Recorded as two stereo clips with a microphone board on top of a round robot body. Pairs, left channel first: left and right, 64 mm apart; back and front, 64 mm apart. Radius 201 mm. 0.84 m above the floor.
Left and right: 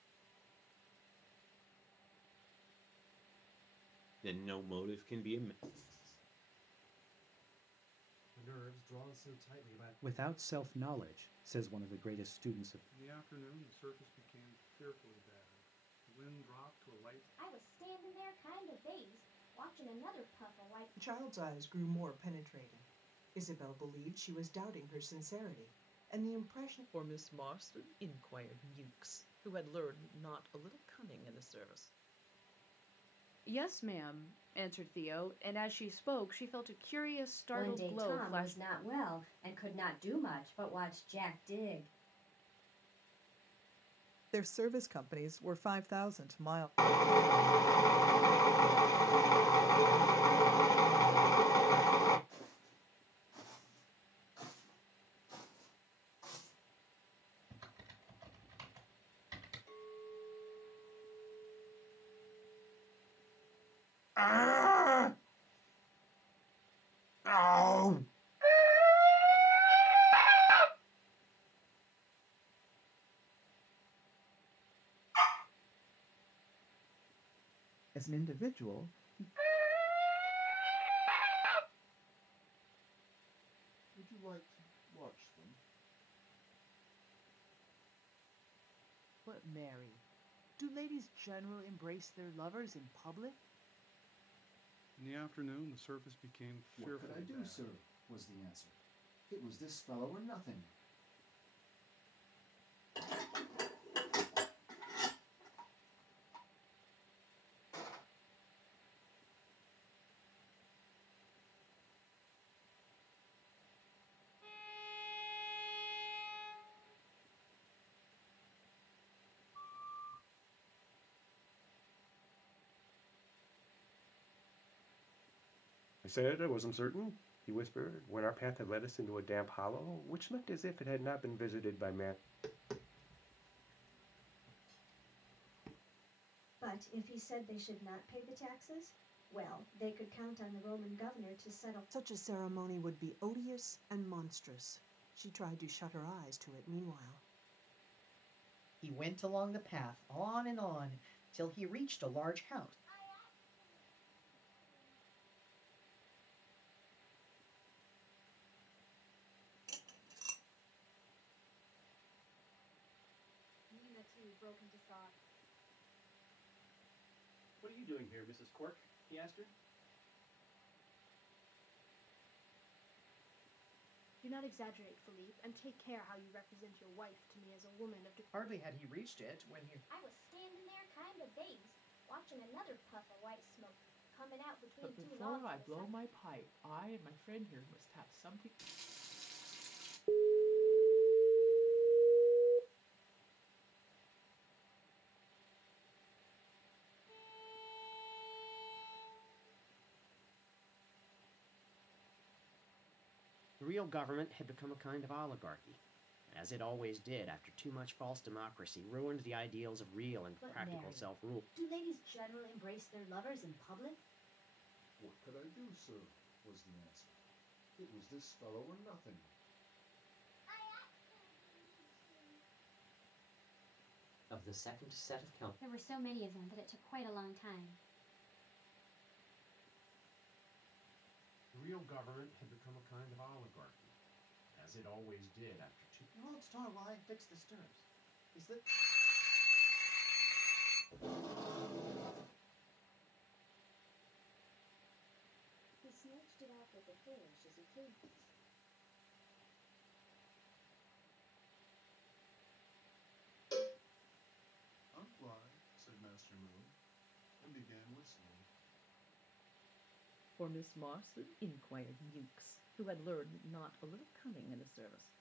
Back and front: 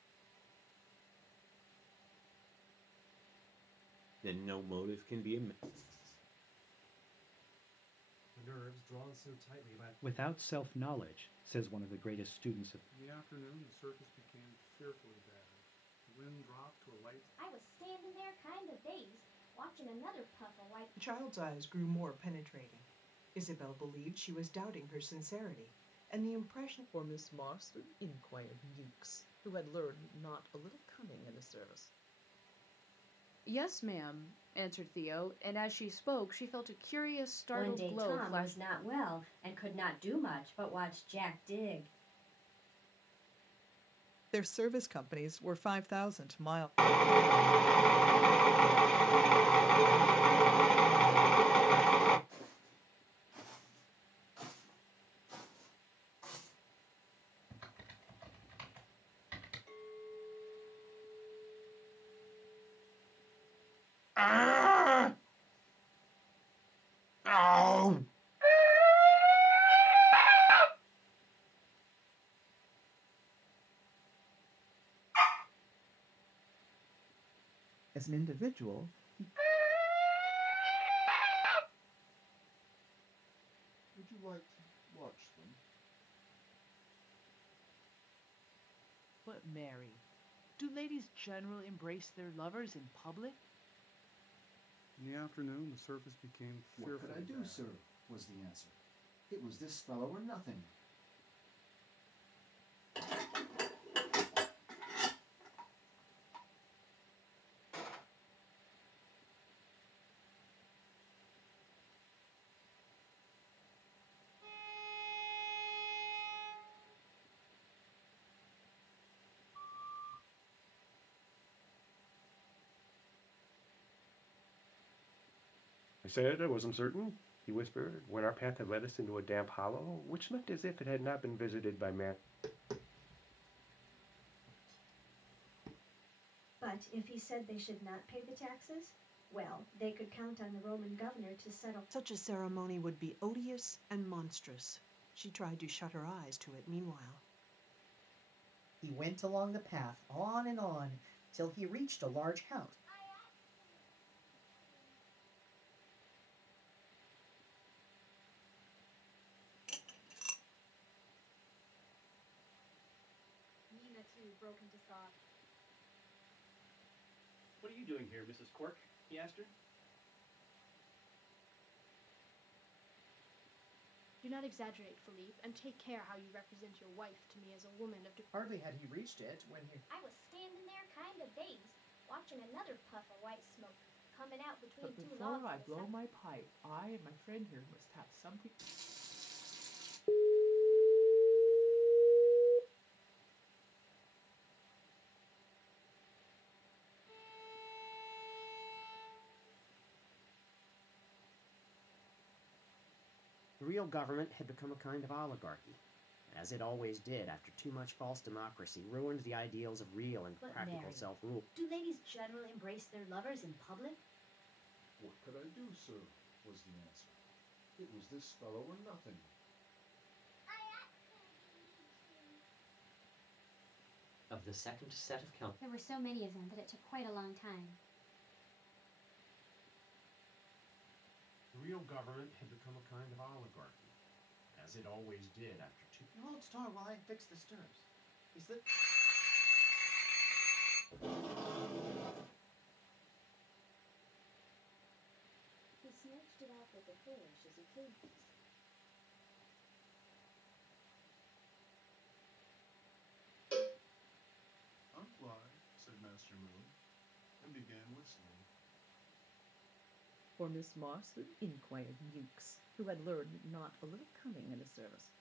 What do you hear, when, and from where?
4.2 s a man speaking: straight ahead, 0.7 m
5.6 s writing: 85° left, 1.8 m
8.3 s a man speaking: 100° left, 3 m
10.0 s a man speaking: 115° right, 0.6 m
12.9 s a man speaking: 145° left, 1.5 m
17.4 s a woman speaking: 125° left, 2 m
21.0 s a woman speaking: 75° right, 1.1 m
26.9 s a woman speaking: 175° right, 0.7 m
33.5 s a woman speaking: 140° left, 0.6 m
37.5 s a woman speaking: 120° left, 2.5 m
44.3 s a woman speaking: 85° right, 0.5 m
46.8 s a drill: 100° left, 1.0 m
52.3 s footsteps: 45° left, 0.9 m; by 56.6 s 105° left, 3 m
57.5 s typing on a keyboard: 65° right, 1.1 m
59.7 s a clink: 105° left, 3 m
64.2 s a shout: 105° left, 0.6 m
68.4 s a scream: 55° right, 1.3 m
75.1 s a dog barking: 120° left, 2.5 m
78.0 s a man speaking: 45° left, 0.6 m
79.4 s a scream: 65° right, 1.0 m
84.0 s a man speaking: 135° left, 1.7 m
89.3 s a woman speaking: 110° right, 0.6 m
95.0 s a man speaking: 165° left, 0.6 m
96.8 s a man speaking: 80° left, 1.7 m
103.0 s dishes clattering: 105° left, 2 m
107.7 s a gunshot: 100° left, 3.5 m
114.4 s a violin: 20° left, 1.0 m
119.5 s a flute: 120° left, 1.6 m
126.0 s a man speaking: 125° left, 0.9 m
132.2 s tapping: straight ahead, 0.7 m
136.6 s a woman speaking: 110° left, 2.5 m
141.9 s a woman speaking: 80° right, 0.6 m
148.8 s a man speaking: 20° left, 1.1 m
152.8 s a child speaking: 120° left, 2.5 m
159.7 s cutlery clinking: 80° right, 0.6 m
163.7 s a woman speaking: 95° left, 3.5 m
167.6 s a man speaking: 110° left, 2 m
174.2 s a woman speaking: 75° left, 1.1 m
178.3 s a man speaking: 5° left, 0.9 m
179.9 s a woman speaking: 90° left, 1.8 m
184.8 s a woman speaking: 25° right, 1.0 m
188.6 s a running tap: 5° right, 0.7 m
190.1 s an alarm: 125° right, 0.6 m
197.1 s a violin: 120° left, 2.5 m
203.6 s a man speaking: 160° right, 0.7 m
210.4 s a woman speaking: 95° left, 3 m
215.0 s a man speaking: 85° left, 1.7 m
220.5 s a child speaking: 110° left, 3.5 m
224.3 s a man speaking: 105° left, 2 m
225.6 s a woman speaking: 135° left, 1.6 m
231.5 s a man speaking: 95° left, 2.5 m
236.1 s a man speaking: 100° left, 1.8 m
238.7 s a phone ringing: 120° left, 1.5 m
240.9 s tape being pulled: 110° left, 3.5 m
245.8 s a woman speaking: 120° left, 3.5 m
248.0 s writing: 100° left, 2 m
253.5 s a cowbell: 110° left, 1.4 m
254.9 s a man speaking: 115° left, 2.5 m
260.4 s a woman speaking: 35° left, 0.7 m